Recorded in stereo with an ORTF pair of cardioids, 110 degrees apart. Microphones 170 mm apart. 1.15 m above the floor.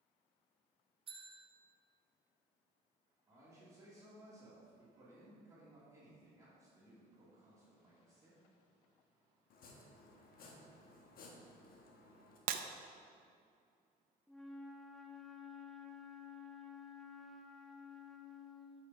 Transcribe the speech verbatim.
I should say so myself. We put in cutting up anything else to do with a concert like a sit.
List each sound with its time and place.
1.1 s a bell: 30° right, 1.5 m
3.3 s a man speaking: 20° right, 2.5 m
9.5 s chopping: 60° left, 1.2 m
12.5 s breaking glass: 60° right, 0.6 m
14.3 s a flute: straight ahead, 0.7 m